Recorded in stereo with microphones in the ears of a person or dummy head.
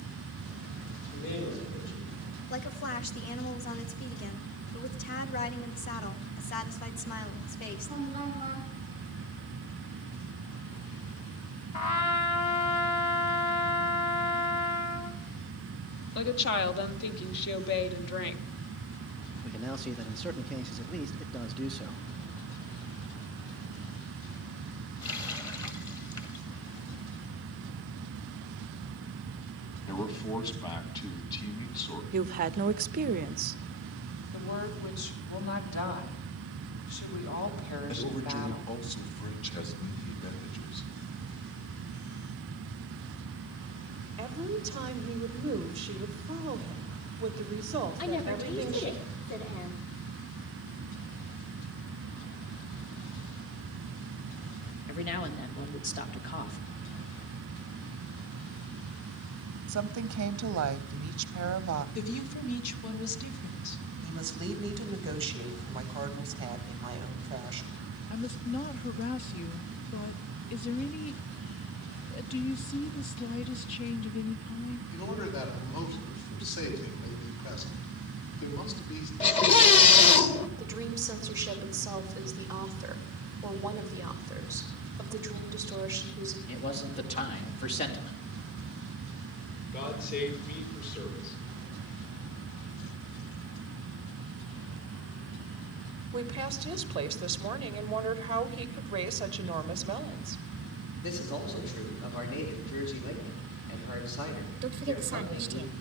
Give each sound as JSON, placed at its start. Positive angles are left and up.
{"t": 1.1, "sound": "a man speaking", "side_deg": 75, "distance_m": 6.0}
{"t": 2.5, "sound": "a woman speaking", "side_deg": 45, "distance_m": 1.9}
{"t": 7.8, "sound": "a woman speaking", "side_deg": -25, "distance_m": 9.5}
{"t": 11.7, "sound": "a trumpet", "side_deg": 35, "distance_m": 3.0}
{"t": 16.1, "sound": "a woman speaking", "side_deg": 55, "distance_m": 1.6}
{"t": 19.4, "sound": "a man speaking", "side_deg": 0, "distance_m": 0.7}
{"t": 25.0, "sound": "a running tap", "side_deg": 25, "distance_m": 2.0}
{"t": 29.9, "sound": "a man speaking", "side_deg": 20, "distance_m": 2.5}
{"t": 32.1, "sound": "a woman speaking", "side_deg": -45, "distance_m": 0.7}
{"t": 34.3, "sound": "a woman speaking", "side_deg": 85, "distance_m": 4.0}
{"t": 37.9, "sound": "a man speaking", "side_deg": 25, "distance_m": 2.5}
{"t": 44.2, "sound": "a woman speaking", "side_deg": -25, "distance_m": 1.5}
{"t": 48.0, "sound": "a woman speaking", "side_deg": 45, "distance_m": 2.0}
{"t": 54.9, "sound": "a man speaking", "side_deg": 40, "distance_m": 2.0}
{"t": 59.7, "sound": "a woman speaking", "side_deg": -75, "distance_m": 0.7}
{"t": 62.0, "sound": "a woman speaking", "side_deg": 80, "distance_m": 2.5}
{"t": 64.0, "sound": "a woman speaking", "side_deg": -25, "distance_m": 2.5}
{"t": 68.1, "sound": "a woman speaking", "side_deg": 35, "distance_m": 0.6}
{"t": 74.9, "sound": "a man speaking", "side_deg": 65, "distance_m": 6.5}
{"t": 79.2, "sound": "a scream", "side_deg": 35, "distance_m": 2.0}
{"t": 80.6, "sound": "a woman speaking", "side_deg": -15, "distance_m": 3.0}
{"t": 86.5, "sound": "a man speaking", "side_deg": 30, "distance_m": 3.0}
{"t": 89.7, "sound": "a man speaking", "side_deg": 50, "distance_m": 7.0}
{"t": 96.1, "sound": "a woman speaking", "side_deg": -30, "distance_m": 1.5}
{"t": 101.0, "sound": "a man speaking", "side_deg": 70, "distance_m": 5.0}
{"t": 104.6, "sound": "a woman speaking", "side_deg": -25, "distance_m": 0.7}